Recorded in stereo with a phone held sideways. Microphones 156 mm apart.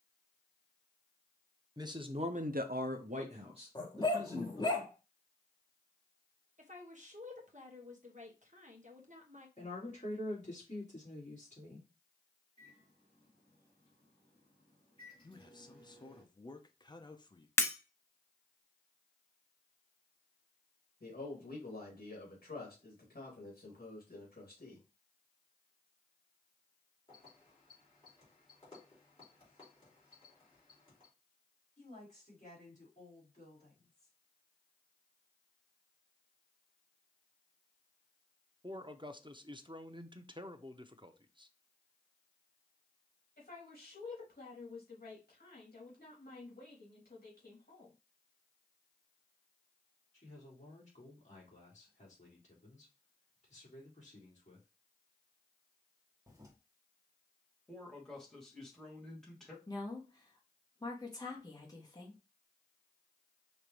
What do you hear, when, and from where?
1.8 s a man speaking: 25° right (ahead or behind), 0.9 m
3.8 s a dog barking: 25° left (ahead or behind), 1.1 m
6.6 s a woman speaking: 50° right (ahead or behind), 1.2 m
9.6 s a woman speaking: 45° left (ahead or behind), 3.5 m
12.6 s a microwave: 30° left (ahead or behind), 2 m
15.2 s a man speaking: 25° left (ahead or behind), 0.7 m
17.6 s breaking glass: 15° left (ahead or behind), 1.0 m
21.0 s a man speaking: 65° left (ahead or behind), 2.5 m
27.1 s keys jangling: 35° left (ahead or behind), 3 m
31.8 s a woman speaking: 45° left (ahead or behind), 3.5 m
38.6 s a man speaking: 30° right (ahead or behind), 0.6 m
43.4 s a woman speaking: 70° left (ahead or behind), 2.5 m
50.1 s a man speaking: 45° left (ahead or behind), 3.5 m
56.3 s a toilet flushing: 20° right (ahead or behind), 1.3 m
57.7 s a man speaking: 5° left (ahead or behind), 1.7 m
59.7 s a woman speaking: 20° left (ahead or behind), 1.8 m